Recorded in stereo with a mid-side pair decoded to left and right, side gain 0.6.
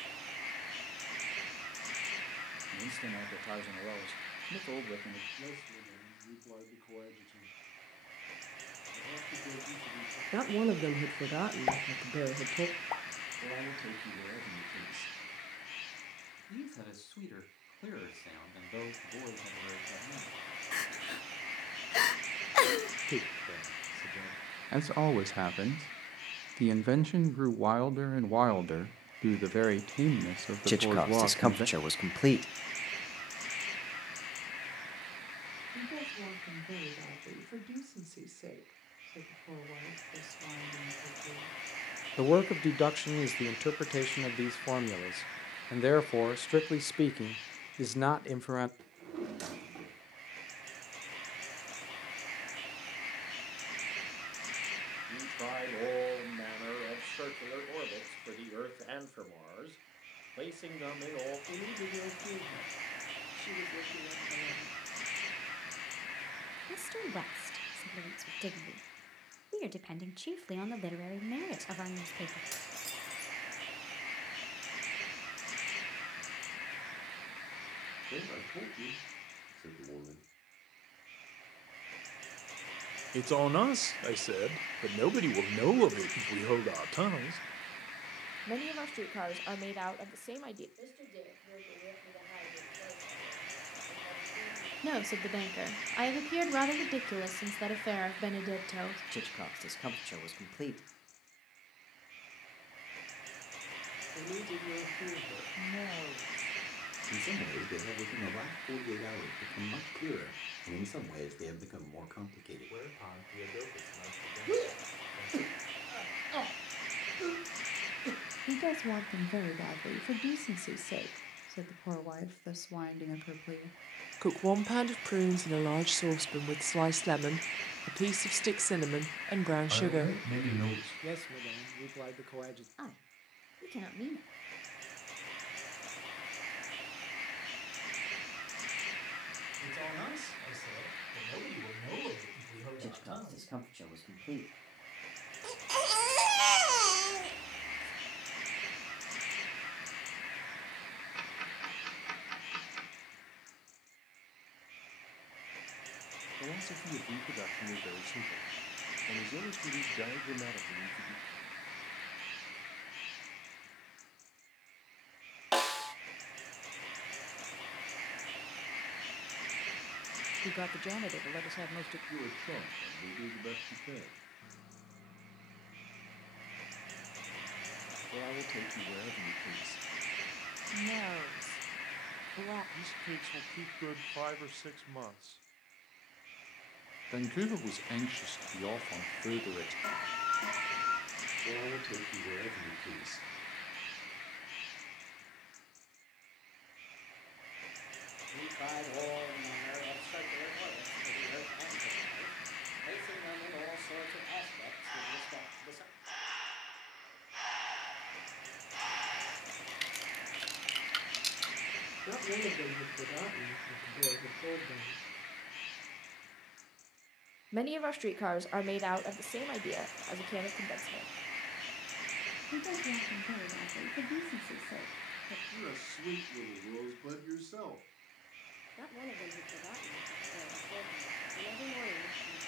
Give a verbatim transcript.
Instant out there ties in a row. Smith Oldrick and the not one of them had forgotten what the bear had told. Well, I will take you wherever you please. These had a sweeter, clearer sound than those the boys had heard that night. As always happens, the invention grew wilder and wilder through the very tameness of the Chichikov's discomfiture was complete. We both welcome very badly, for decency's sake, said the poor wife, the work of deduction is the interpretation of these formulas, and therefore, strictly speaking, is not inferent. We tried all manner of circular orbits for the Earth and for Mars, placing them in all individual fields. She was looking at him. Mister West, said Louise with dignity, we are depending chiefly on the literary merit of our newspaper. Well, I told you, said the woman. It's on us, I said, but nobody will know of it if we hold our tongues. Many of our streetcars are made out of the same idea. Mister Dick heard the whip of the high. No, said the banker. I have appeared rather ridiculous since that affair of Benedetto. Chichikov's discomfiture was complete. No. In some ways, they have within the last forty-eight hours become much clearer, and in some ways, they have become more complicated. Whereupon Theodorus He does want them very badly, for decency's sake, said the poor wife, thus winding up her plea. Cook one pound of prunes in a large saucepan with sliced lemon, a piece of stick cinnamon, and brown sugar. Uh, maybe notes. Yes, madame, replied the coadjutor. Aye, we cannot mean it. It's on us, I said, but nobody will know of it if we hold our tongues. Discomfiture was complete. Philosophy of reproduction is very simple, and is illustrated diagrammatically to be. You got the janitor to let us have most of your trunk, and we'll do the best you can. Well, I will take you wherever you please. Nose. Black. These cakes will keep good five or six months. Vancouver was anxious to be off on further exploration. Well, I will take you wherever you please. We tried all manner of circular orbits for the Earth and for Mars, placing them in all sorts of aspects with respect to the sun. Not one of them had forgotten what the boy had told them. Many of our streetcars are made out of the same idea as a can of condensed milk. We don't want them very badly, for decency's sake. You're a sweet little rosebud yourself. Not one of them had forgotten what the boy had told them. And every morning,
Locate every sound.
2.7 s a man speaking: 40° right, 1.7 m
5.4 s a man speaking: 30° left, 3 m
10.3 s a woman speaking: 50° right, 1.1 m
11.7 s a pop: 55° left, 1.7 m
13.4 s a man speaking: 60° right, 2.5 m
16.5 s a man speaking: 60° left, 3 m
20.7 s crying: 65° left, 0.6 m
23.1 s a man speaking: 10° left, 1.0 m
24.7 s a man speaking: 60° right, 0.7 m
30.7 s a man speaking: straight ahead, 0.9 m
35.7 s a woman speaking: 45° right, 3.5 m
42.2 s a man speaking: 35° left, 0.7 m
48.8 s a drawer: 50° right, 1.9 m
55.1 s a man speaking: 40° right, 2 m
61.5 s a woman speaking: 60° left, 3 m
66.7 s a woman speaking: straight ahead, 1.5 m
72.5 s dishes clattering: 20° right, 5 m
78.1 s a man speaking: 5° right, 3.5 m
83.1 s a man speaking: 65° right, 0.6 m
88.5 s a woman speaking: 15° right, 1.4 m
90.8 s a woman speaking: 70° right, 4.5 m
94.8 s a woman speaking: 25° right, 1.6 m
99.1 s a man speaking: 10° left, 1.8 m
104.2 s a woman speaking: straight ahead, 4 m
105.6 s a woman speaking: 35° left, 2 m
107.1 s a man speaking: 30° left, 3.5 m
112.7 s a man speaking: 50° left, 4.5 m
114.5 s a shout: 40° right, 2.5 m
118.5 s a woman speaking: 65° left, 1.3 m
124.2 s a woman speaking: 30° right, 0.7 m
129.7 s a man speaking: 60° right, 5 m
131.0 s a man speaking: 30° right, 1.5 m
132.8 s a woman speaking: 10° right, 2 m
139.6 s a man speaking: 45° right, 6.5 m
142.8 s a man speaking: 20° right, 3 m
145.4 s a baby crying: 45° right, 2.0 m
151.2 s ticking: 40° right, 2.5 m
156.4 s a man speaking: 30° left, 1.3 m
165.5 s a snare drum: 5° right, 1.4 m
170.4 s a woman speaking: 15° left, 0.8 m
172.1 s a man speaking: 50° right, 1.4 m
174.4 s a microwave: 40° left, 6 m
178.1 s a man speaking: 60° left, 1.3 m
180.7 s a woman speaking: 65° right, 0.9 m
182.7 s a man speaking: 60° right, 0.9 m
187.1 s a man speaking: 20° left, 1.6 m
189.8 s an alarm: 55° left, 1.9 m
191.4 s a man speaking: 15° right, 5 m
198.3 s a man speaking: 65° left, 3 m
204.8 s breathing: 15° right, 4 m
209.5 s a crack: 10° right, 2.5 m
212.1 s a woman speaking: 25° left, 4 m
214.0 s a bell: 10° right, 1.7 m
217.5 s a woman speaking: 10° right, 1.6 m
222.5 s a woman speaking: 60° left, 2 m
225.5 s a man speaking: 60° right, 2.5 m
228.8 s a woman speaking: 10° left, 2.5 m